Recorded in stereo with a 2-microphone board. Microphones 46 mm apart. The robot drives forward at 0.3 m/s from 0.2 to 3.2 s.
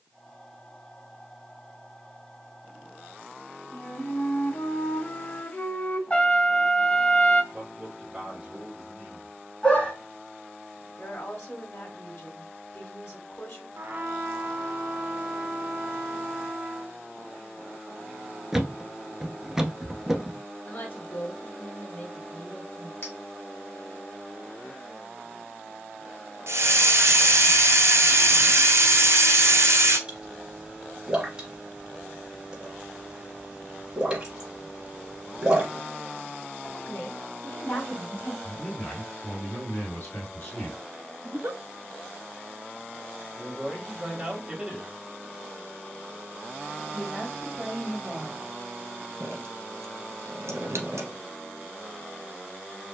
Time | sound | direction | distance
3.7 | a flute | 40° left (ahead or behind) | 0.8 m
6.1 | a trumpet | 30° left (ahead or behind) | 0.8 m
7.5 | a man speaking | 15° right (ahead or behind) | 1.6 m
9.6 | a dog barking | 25° left (ahead or behind) | 1.3 m
11.0 | a woman speaking | 65° left (ahead or behind) | 2.0 m
13.8 | a trumpet | 55° right (ahead or behind) | 1.9 m
18.5 | a thud | 10° right (ahead or behind) | 0.6 m
20.7 | a woman speaking | 40° left (ahead or behind) | 1.9 m
23.0 | a clink | 60° left (ahead or behind) | 2 m
26.5 | a hiss | 75° right (ahead or behind) | 1.1 m
30.1 | a pop | 20° right (ahead or behind) | 2 m
36.6 | a woman speaking | 50° left (ahead or behind) | 2 m
38.4 | a man speaking | 60° left (ahead or behind) | 2.5 m
41.2 | a giggle | 65° right (ahead or behind) | 1.0 m
43.4 | a man speaking | 15° right (ahead or behind) | 1.7 m
46.9 | a woman speaking | 15° right (ahead or behind) | 1.5 m
49.2 | dripping | 80° right | 1.5 m